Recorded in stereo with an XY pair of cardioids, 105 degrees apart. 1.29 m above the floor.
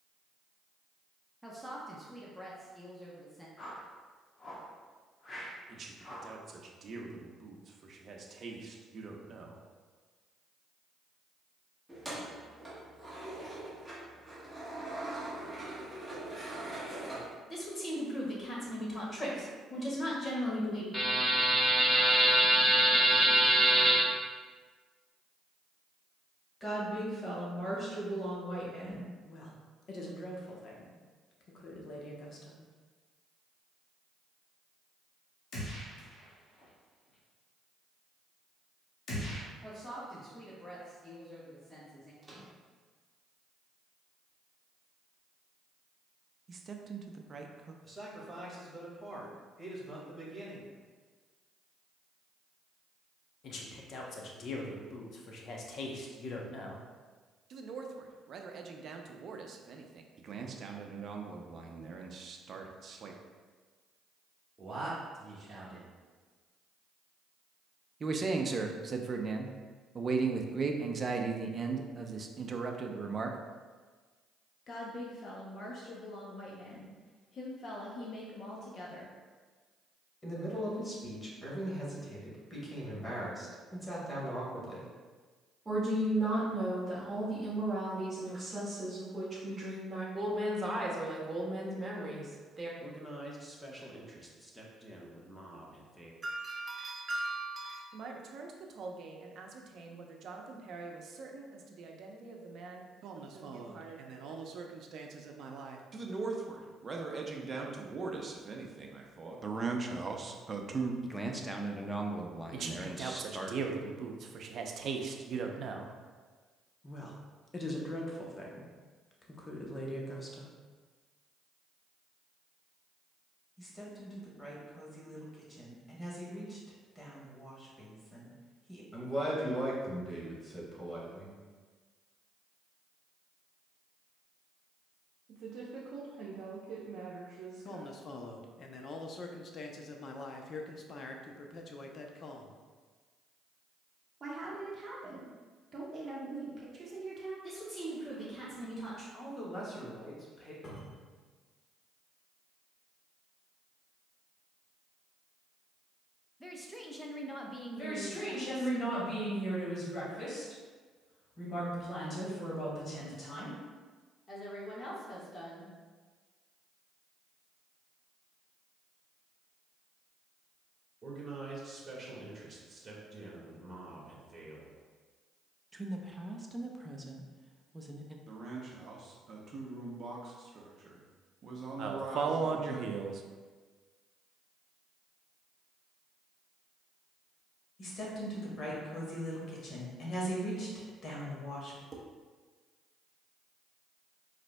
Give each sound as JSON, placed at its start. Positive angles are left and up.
{"t": 1.4, "sound": "a woman speaking", "azimuth_deg": 0, "distance_m": 0.9}
{"t": 3.6, "sound": "a whoosh", "azimuth_deg": 40, "distance_m": 1.0}
{"t": 5.7, "sound": "a man speaking", "azimuth_deg": -40, "distance_m": 0.8}
{"t": 11.9, "sound": "keys jangling", "azimuth_deg": 0, "distance_m": 1.5}
{"t": 17.5, "sound": "a woman speaking", "azimuth_deg": 35, "distance_m": 1.5}
{"t": 20.9, "sound": "a buzzer", "azimuth_deg": 15, "distance_m": 1.9}
{"t": 26.6, "sound": "a woman speaking", "azimuth_deg": 25, "distance_m": 1.8}
{"t": 29.2, "sound": "a woman speaking", "azimuth_deg": 55, "distance_m": 1.1}
{"t": 35.5, "sound": "a gunshot", "azimuth_deg": 65, "distance_m": 1.6}
{"t": 39.6, "sound": "a woman speaking", "azimuth_deg": 15, "distance_m": 1.4}
{"t": 42.2, "sound": "a microwave", "azimuth_deg": -10, "distance_m": 1.2}
{"t": 46.5, "sound": "a woman speaking", "azimuth_deg": -40, "distance_m": 0.6}
{"t": 47.8, "sound": "a man speaking", "azimuth_deg": -5, "distance_m": 1.9}
{"t": 53.4, "sound": "a man speaking", "azimuth_deg": 60, "distance_m": 0.9}
{"t": 57.5, "sound": "a man speaking", "azimuth_deg": -55, "distance_m": 0.6}
{"t": 60.2, "sound": "a man speaking", "azimuth_deg": -45, "distance_m": 0.6}
{"t": 64.6, "sound": "a man speaking", "azimuth_deg": -20, "distance_m": 1.6}
{"t": 68.0, "sound": "a man speaking", "azimuth_deg": -30, "distance_m": 0.6}
{"t": 74.7, "sound": "a woman speaking", "azimuth_deg": 55, "distance_m": 0.7}
{"t": 80.2, "sound": "a man speaking", "azimuth_deg": 25, "distance_m": 1.8}
{"t": 85.7, "sound": "a woman speaking", "azimuth_deg": -10, "distance_m": 1.9}
{"t": 90.2, "sound": "a woman speaking", "azimuth_deg": -15, "distance_m": 1.2}
{"t": 92.8, "sound": "a man speaking", "azimuth_deg": 10, "distance_m": 1.1}
{"t": 96.2, "sound": "a doorbell", "azimuth_deg": -25, "distance_m": 0.9}
{"t": 97.9, "sound": "a woman speaking", "azimuth_deg": -55, "distance_m": 0.7}
{"t": 103.0, "sound": "a man speaking", "azimuth_deg": -65, "distance_m": 0.6}
{"t": 105.9, "sound": "a man speaking", "azimuth_deg": -30, "distance_m": 0.8}
{"t": 109.4, "sound": "a man speaking", "azimuth_deg": -25, "distance_m": 0.6}
{"t": 111.0, "sound": "a man speaking", "azimuth_deg": 5, "distance_m": 0.6}
{"t": 112.5, "sound": "a man speaking", "azimuth_deg": -55, "distance_m": 0.6}
{"t": 116.8, "sound": "a woman speaking", "azimuth_deg": 30, "distance_m": 0.9}
{"t": 123.6, "sound": "a woman speaking", "azimuth_deg": 20, "distance_m": 1.8}
{"t": 128.9, "sound": "a man speaking", "azimuth_deg": 15, "distance_m": 1.6}
{"t": 135.3, "sound": "a woman speaking", "azimuth_deg": -65, "distance_m": 0.8}
{"t": 137.7, "sound": "a man speaking", "azimuth_deg": 50, "distance_m": 0.6}
{"t": 144.2, "sound": "a woman speaking", "azimuth_deg": -25, "distance_m": 1.6}
{"t": 147.4, "sound": "a woman speaking", "azimuth_deg": 30, "distance_m": 1.5}
{"t": 149.1, "sound": "a man speaking", "azimuth_deg": 35, "distance_m": 1.5}
{"t": 150.6, "sound": "a cupboard door", "azimuth_deg": 40, "distance_m": 1.5}
{"t": 156.4, "sound": "a woman speaking", "azimuth_deg": 5, "distance_m": 0.8}
{"t": 157.8, "sound": "a woman speaking", "azimuth_deg": 40, "distance_m": 1.7}
{"t": 164.3, "sound": "a woman speaking", "azimuth_deg": 35, "distance_m": 1.5}
{"t": 171.0, "sound": "a man speaking", "azimuth_deg": -25, "distance_m": 1.7}
{"t": 175.7, "sound": "a woman speaking", "azimuth_deg": -10, "distance_m": 0.7}
{"t": 178.3, "sound": "a man speaking", "azimuth_deg": -45, "distance_m": 0.7}
{"t": 181.8, "sound": "a man speaking", "azimuth_deg": -65, "distance_m": 0.5}
{"t": 187.8, "sound": "a woman speaking", "azimuth_deg": 55, "distance_m": 1.7}
{"t": 191.9, "sound": "dishes clattering", "azimuth_deg": -20, "distance_m": 0.8}